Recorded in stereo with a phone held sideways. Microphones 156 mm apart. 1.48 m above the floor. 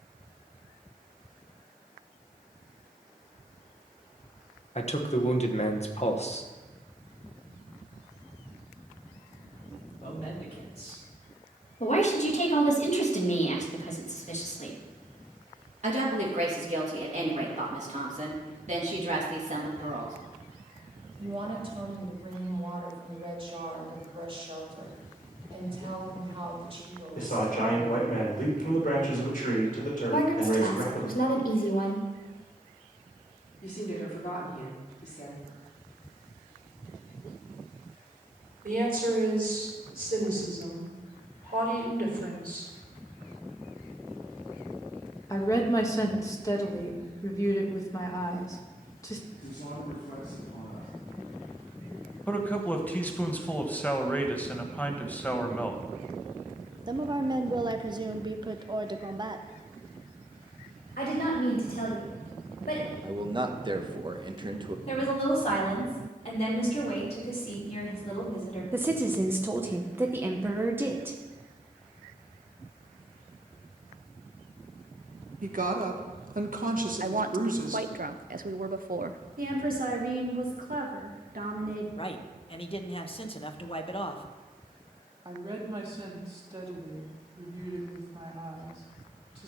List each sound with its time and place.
4.8 s a man speaking: 45° left (ahead or behind), 1.3 m
10.0 s a man speaking: 45° left (ahead or behind), 5 m
11.8 s a woman speaking: 50° left (ahead or behind), 2.5 m
15.8 s a woman speaking: 50° right (ahead or behind), 2.5 m
21.2 s a woman speaking: 35° right (ahead or behind), 3 m
27.1 s a man speaking: 55° left (ahead or behind), 5 m
30.1 s a woman speaking: 80° left, 1.6 m
33.6 s a woman speaking: 50° left (ahead or behind), 4.5 m
38.6 s a woman speaking: 75° right (ahead or behind), 4 m
45.3 s a woman speaking: 20° left (ahead or behind), 1.6 m
49.3 s a man speaking: 75° left (ahead or behind), 3.5 m
52.3 s a man speaking: 10° left (ahead or behind), 1.3 m
56.9 s a woman speaking: 30° right (ahead or behind), 0.6 m
61.0 s a woman speaking: 85° left, 2 m
63.0 s a man speaking: 30° right (ahead or behind), 1.0 m
64.9 s a woman speaking: 45° left (ahead or behind), 5 m
68.7 s a woman speaking: 15° right (ahead or behind), 0.9 m
75.4 s a woman speaking: 65° right (ahead or behind), 1.3 m
77.0 s a woman speaking: 70° right (ahead or behind), 0.7 m
79.4 s a woman speaking: 70° right (ahead or behind), 1.6 m
82.0 s a man speaking: 35° left (ahead or behind), 1.0 m
85.2 s a woman speaking: 40° right (ahead or behind), 3 m